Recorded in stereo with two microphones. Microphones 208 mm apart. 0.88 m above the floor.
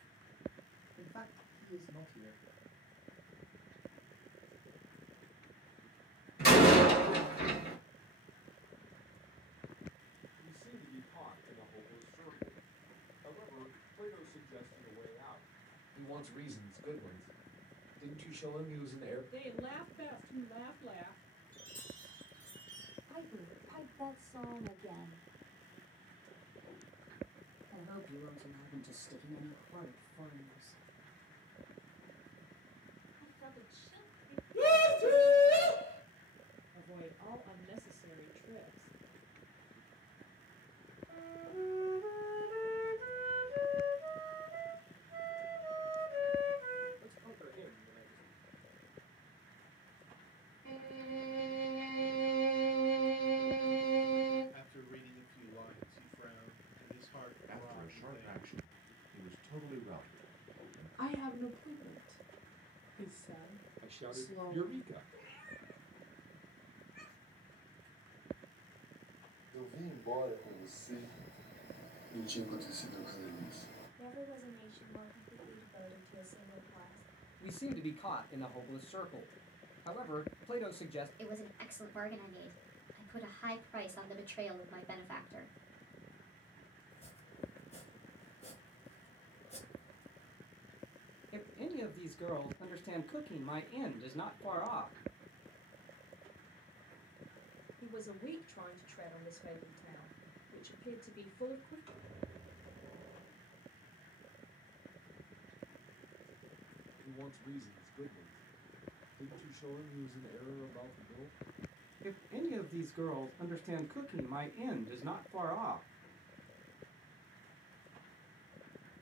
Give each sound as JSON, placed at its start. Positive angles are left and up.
{"t": 1.0, "sound": "a man speaking", "side_deg": 20, "distance_m": 1.1}
{"t": 6.4, "sound": "a door slam", "side_deg": 50, "distance_m": 1.5}
{"t": 10.4, "sound": "a man speaking", "side_deg": 25, "distance_m": 1.3}
{"t": 15.9, "sound": "a man speaking", "side_deg": 35, "distance_m": 1.7}
{"t": 19.3, "sound": "a woman speaking", "side_deg": 55, "distance_m": 1.5}
{"t": 21.5, "sound": "a chime", "side_deg": 40, "distance_m": 1.3}
{"t": 23.1, "sound": "a woman speaking", "side_deg": -15, "distance_m": 0.7}
{"t": 27.7, "sound": "a woman speaking", "side_deg": -10, "distance_m": 0.8}
{"t": 33.2, "sound": "a woman speaking", "side_deg": 55, "distance_m": 1.5}
{"t": 34.5, "sound": "a scream", "side_deg": 55, "distance_m": 1.4}
{"t": 36.7, "sound": "a woman speaking", "side_deg": -30, "distance_m": 0.8}
{"t": 41.1, "sound": "a flute", "side_deg": -30, "distance_m": 1.1}
{"t": 47.0, "sound": "a man speaking", "side_deg": -20, "distance_m": 1.2}
{"t": 50.6, "sound": "a violin", "side_deg": 45, "distance_m": 1.5}
{"t": 54.5, "sound": "a man speaking", "side_deg": 40, "distance_m": 0.7}
{"t": 57.5, "sound": "a man speaking", "side_deg": -45, "distance_m": 0.6}
{"t": 61.0, "sound": "a woman speaking", "side_deg": 70, "distance_m": 1.1}
{"t": 63.8, "sound": "a man speaking", "side_deg": -30, "distance_m": 0.5}
{"t": 65.1, "sound": "a cat meowing", "side_deg": 50, "distance_m": 1.5}
{"t": 69.5, "sound": "a man speaking", "side_deg": 45, "distance_m": 1.5}
{"t": 74.0, "sound": "a woman speaking", "side_deg": 35, "distance_m": 1.9}
{"t": 77.4, "sound": "a man speaking", "side_deg": 30, "distance_m": 0.5}
{"t": 81.2, "sound": "a woman speaking", "side_deg": 10, "distance_m": 1.1}
{"t": 86.9, "sound": "chopping", "side_deg": 30, "distance_m": 0.7}
{"t": 91.3, "sound": "a man speaking", "side_deg": 30, "distance_m": 0.6}
{"t": 97.8, "sound": "a man speaking", "side_deg": 50, "distance_m": 0.8}
{"t": 101.9, "sound": "a squeak", "side_deg": -30, "distance_m": 1.1}
{"t": 107.0, "sound": "a man speaking", "side_deg": 15, "distance_m": 0.6}
{"t": 112.0, "sound": "a man speaking", "side_deg": -10, "distance_m": 0.6}